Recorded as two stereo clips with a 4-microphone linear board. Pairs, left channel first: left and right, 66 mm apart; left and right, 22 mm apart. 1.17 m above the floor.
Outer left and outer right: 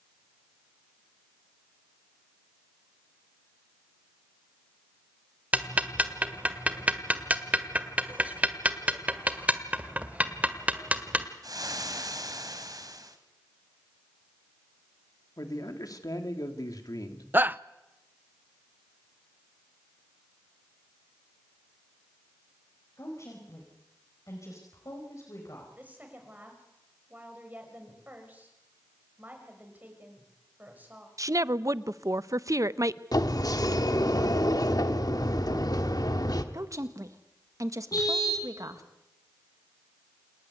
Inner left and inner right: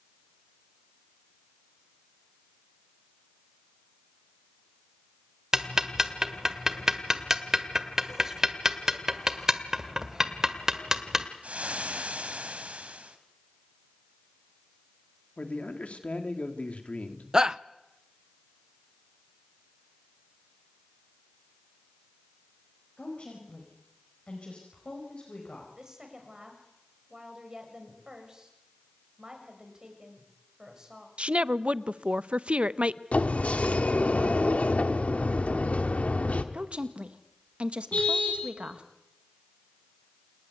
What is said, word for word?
For the understanding of these dreams, Ah! This second laugh, wilder yet than the first, might have been taken for a sob. She never would before, for fear it might. Go gently, and just pull his wig off.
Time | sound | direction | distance
5.5 | ticking | 25° right (ahead or behind) | 1.5 m
11.4 | frying | 70° right (ahead or behind) | 2 m
15.4 | a man speaking | 65° left (ahead or behind) | 2.5 m
17.3 | a shout | 30° right (ahead or behind) | 0.6 m
23.0 | a woman speaking | 55° left (ahead or behind) | 5 m
25.8 | a woman speaking | 25° right (ahead or behind) | 6 m
31.2 | a woman speaking | 55° right (ahead or behind) | 0.6 m
33.1 | a sliding door | 70° left (ahead or behind) | 1.4 m
36.5 | a woman speaking | 55° right (ahead or behind) | 1.6 m
37.9 | a car horn | 65° left (ahead or behind) | 6.5 m